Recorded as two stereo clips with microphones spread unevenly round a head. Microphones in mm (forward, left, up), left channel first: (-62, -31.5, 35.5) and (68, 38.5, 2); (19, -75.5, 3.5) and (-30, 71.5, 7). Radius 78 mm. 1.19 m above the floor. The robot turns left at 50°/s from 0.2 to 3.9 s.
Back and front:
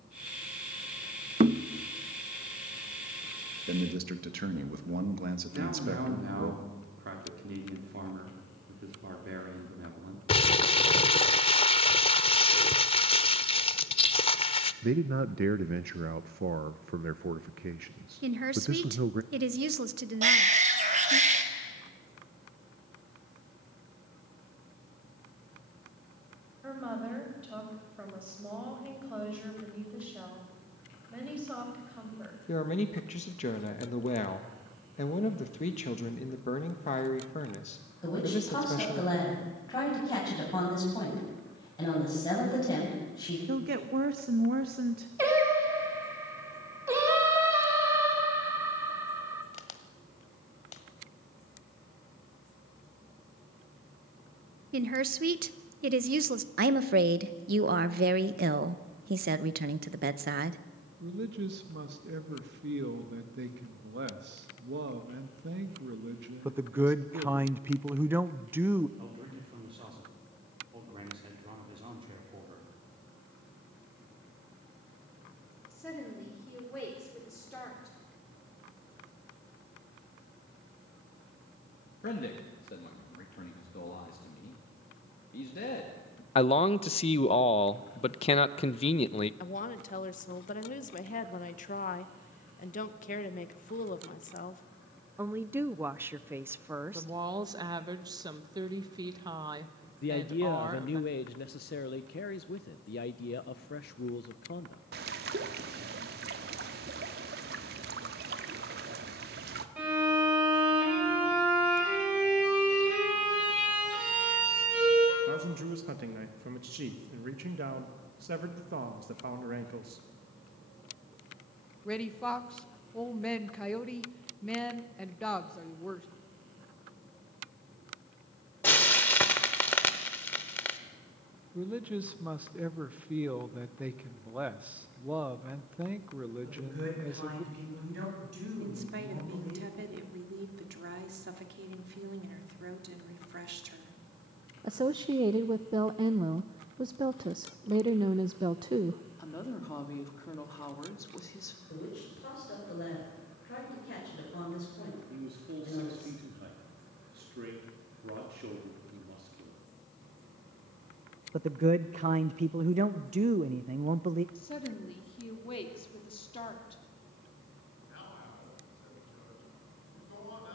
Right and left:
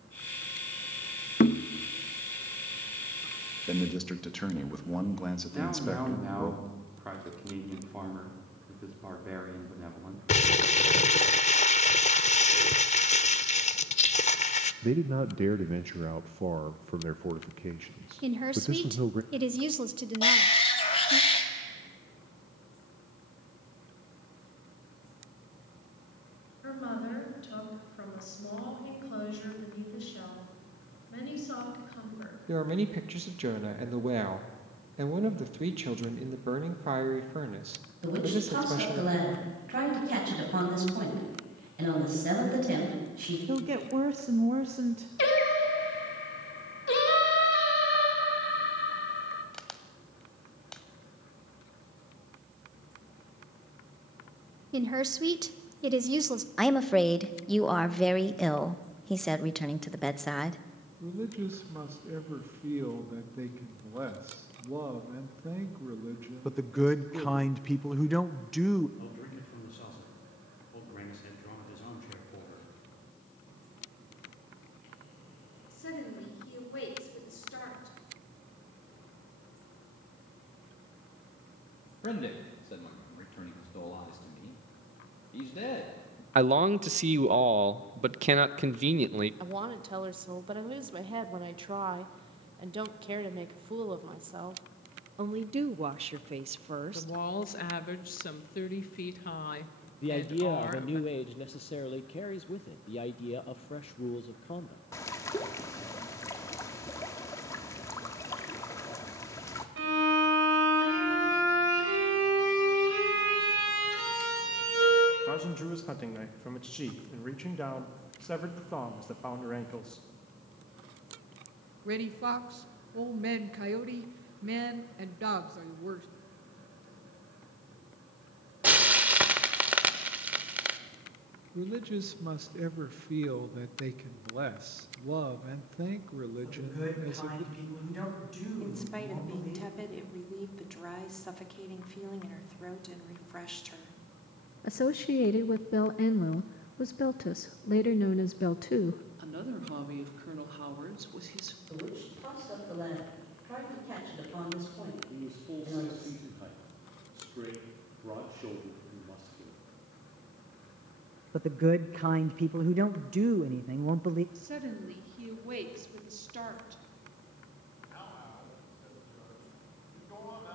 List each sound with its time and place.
1.4 s knocking: 30° right, 0.7 m; by 1.7 s 40° right, 0.7 m
3.7 s a man speaking: 25° left, 1.7 m; by 6.5 s 15° left, 1.7 m
5.5 s a man speaking: 25° left, 3.5 m
10.3 s crumpling: 95° right, 0.6 m
14.8 s a man speaking: 55° left, 0.6 m
18.2 s a woman speaking: 50° left, 0.9 m
20.2 s a shout: 15° right, 2 m
26.6 s a woman speaking: 55° right, 6.5 m
32.5 s a man speaking: 160° left, 1.3 m
38.0 s a woman speaking: 145° left, 8.5 m
43.5 s a woman speaking: 55° left, 1.0 m
45.2 s singing: 45° right, 2.5 m
49.5 s a crack: 160° right, 1.4 m
54.7 s a woman speaking: 40° left, 0.9 m
56.6 s a woman speaking: 15° left, 1.0 m
61.0 s a man speaking: 30° left, 1.4 m
66.5 s a man speaking: 15° left, 0.5 m
69.0 s a man speaking: 30° right, 3 m
75.7 s a woman speaking: 60° right, 4.5 m
82.0 s a man speaking: 120° right, 2 m
86.3 s a man speaking: 155° left, 0.6 m
89.4 s a woman speaking: 165° left, 1.3 m
95.2 s a woman speaking: 80° left, 0.6 m
96.9 s a woman speaking: 35° right, 1.3 m
100.0 s a man speaking: 125° right, 0.6 m
104.9 s a bird: straight ahead, 1.2 m
109.8 s a violin: 110° left, 6 m
115.2 s a man speaking: 15° left, 1.5 m
121.8 s a woman speaking: 120° left, 1.2 m
128.6 s frying: 175° left, 0.9 m
131.5 s a man speaking: 100° left, 1.0 m
136.4 s a man speaking: 15° left, 9 m
138.6 s a woman speaking: 15° left, 2.5 m
144.6 s a woman speaking: 35° right, 0.5 m
149.2 s a woman speaking: 135° left, 2.5 m
151.7 s a woman speaking: 175° right, 6.5 m
155.1 s a man speaking: 40° left, 3 m
161.3 s a man speaking: 65° left, 0.5 m
164.3 s a woman speaking: 150° left, 2.5 m
167.9 s a man speaking: 150° right, 7 m